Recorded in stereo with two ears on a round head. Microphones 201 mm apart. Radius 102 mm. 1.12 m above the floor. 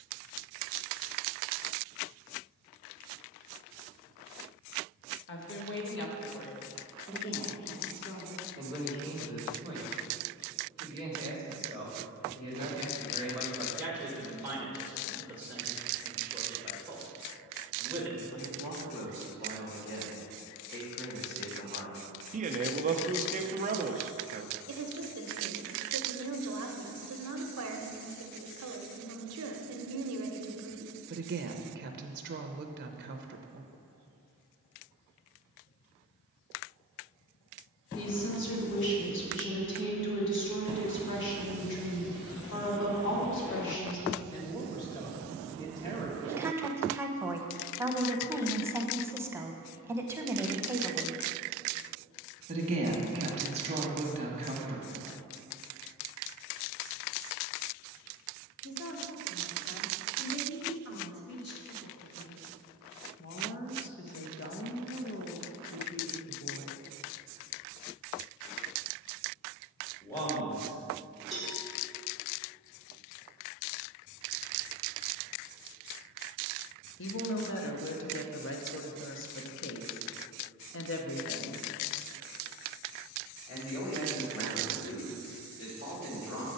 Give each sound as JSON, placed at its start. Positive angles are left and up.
{"t": 5.3, "sound": "a woman speaking", "side_deg": 55, "distance_m": 1.1}
{"t": 7.1, "sound": "a woman speaking", "side_deg": 45, "distance_m": 1.2}
{"t": 8.6, "sound": "a man speaking", "side_deg": 45, "distance_m": 2.0}
{"t": 13.8, "sound": "a man speaking", "side_deg": -10, "distance_m": 1.2}
{"t": 18.3, "sound": "a man speaking", "side_deg": 50, "distance_m": 1.3}
{"t": 22.3, "sound": "a man speaking", "side_deg": -35, "distance_m": 0.5}
{"t": 24.7, "sound": "a woman speaking", "side_deg": -70, "distance_m": 0.9}
{"t": 31.1, "sound": "a woman speaking", "side_deg": -50, "distance_m": 0.5}
{"t": 37.9, "sound": "a woman speaking", "side_deg": 50, "distance_m": 1.5}
{"t": 44.3, "sound": "a man speaking", "side_deg": 15, "distance_m": 1.4}
{"t": 46.3, "sound": "a woman speaking", "side_deg": -10, "distance_m": 0.6}
{"t": 52.5, "sound": "a woman speaking", "side_deg": -25, "distance_m": 1.2}
{"t": 58.6, "sound": "a woman speaking", "side_deg": 50, "distance_m": 1.0}
{"t": 63.2, "sound": "a woman speaking", "side_deg": 45, "distance_m": 0.9}
{"t": 70.0, "sound": "a man speaking", "side_deg": 10, "distance_m": 1.7}
{"t": 71.3, "sound": "a cowbell", "side_deg": 0, "distance_m": 1.5}
{"t": 77.0, "sound": "a woman speaking", "side_deg": 60, "distance_m": 0.7}
{"t": 83.5, "sound": "a man speaking", "side_deg": 65, "distance_m": 2.5}